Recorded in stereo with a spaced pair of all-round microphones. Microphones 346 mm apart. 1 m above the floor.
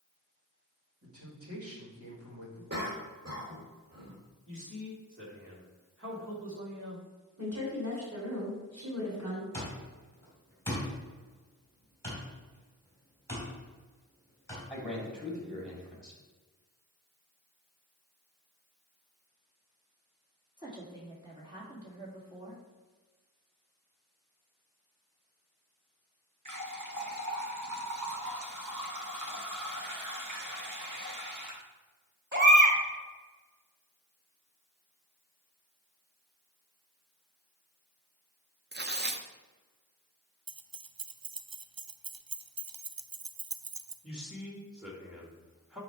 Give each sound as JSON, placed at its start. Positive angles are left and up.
{"t": 1.0, "sound": "a man speaking", "side_deg": -40, "distance_m": 2.5}
{"t": 2.7, "sound": "a cough", "side_deg": -30, "distance_m": 3.5}
{"t": 4.5, "sound": "a man speaking", "side_deg": -35, "distance_m": 2.5}
{"t": 7.4, "sound": "a woman speaking", "side_deg": -45, "distance_m": 3.0}
{"t": 9.5, "sound": "an alarm clock", "side_deg": 10, "distance_m": 2.5}
{"t": 14.7, "sound": "a man speaking", "side_deg": 0, "distance_m": 3.0}
{"t": 20.6, "sound": "a woman speaking", "side_deg": -15, "distance_m": 2.5}
{"t": 26.4, "sound": "a running tap", "side_deg": -60, "distance_m": 1.2}
{"t": 32.3, "sound": "a baby crying", "side_deg": -30, "distance_m": 2.5}
{"t": 38.7, "sound": "tearing paper", "side_deg": -30, "distance_m": 0.6}
{"t": 40.5, "sound": "keys jangling", "side_deg": -75, "distance_m": 0.5}
{"t": 44.0, "sound": "a man speaking", "side_deg": -5, "distance_m": 2.0}